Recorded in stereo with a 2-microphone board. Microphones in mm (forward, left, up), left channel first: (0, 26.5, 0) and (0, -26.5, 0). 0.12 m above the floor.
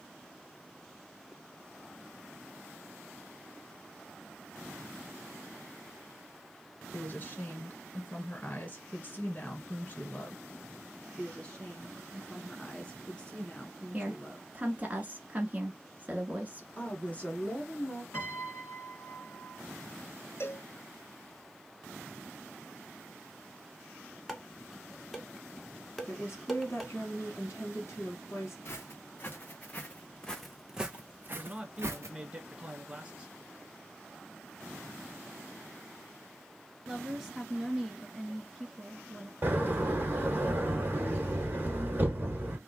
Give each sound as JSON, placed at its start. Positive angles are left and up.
{"t": 6.9, "sound": "a woman speaking", "side_deg": 25, "distance_m": 1.3}
{"t": 11.2, "sound": "a woman speaking", "side_deg": 20, "distance_m": 1.1}
{"t": 13.9, "sound": "a woman speaking", "side_deg": -30, "distance_m": 1.3}
{"t": 16.8, "sound": "a woman speaking", "side_deg": 25, "distance_m": 1.2}
{"t": 18.1, "sound": "a piano", "side_deg": 50, "distance_m": 2.5}
{"t": 20.4, "sound": "a cowbell", "side_deg": 45, "distance_m": 0.7}
{"t": 24.3, "sound": "dishes clattering", "side_deg": 0, "distance_m": 0.8}
{"t": 26.1, "sound": "a woman speaking", "side_deg": 50, "distance_m": 1.9}
{"t": 28.6, "sound": "footsteps", "side_deg": 45, "distance_m": 1.4}
{"t": 31.3, "sound": "a man speaking", "side_deg": -20, "distance_m": 1.3}
{"t": 36.9, "sound": "a woman speaking", "side_deg": -5, "distance_m": 2.0}
{"t": 39.4, "sound": "a door slam", "side_deg": -35, "distance_m": 1.6}